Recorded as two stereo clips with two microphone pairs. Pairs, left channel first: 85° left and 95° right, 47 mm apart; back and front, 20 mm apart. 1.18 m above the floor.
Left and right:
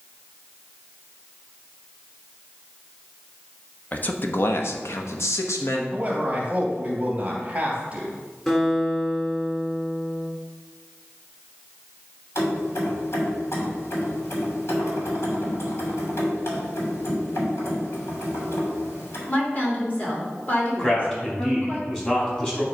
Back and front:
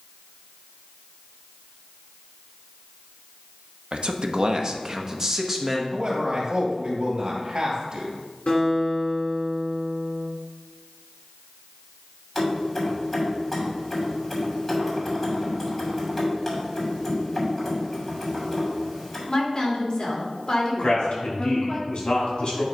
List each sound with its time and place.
3.9 s a man speaking: 25° left, 0.7 m; by 5.8 s 75° left, 1.2 m
5.9 s a man speaking: 40° right, 2.5 m
8.5 s a guitar: 160° left, 3 m
12.3 s keys jangling: 100° left, 2.5 m
19.3 s a woman speaking: 130° left, 2.5 m
20.8 s a man speaking: 150° left, 3 m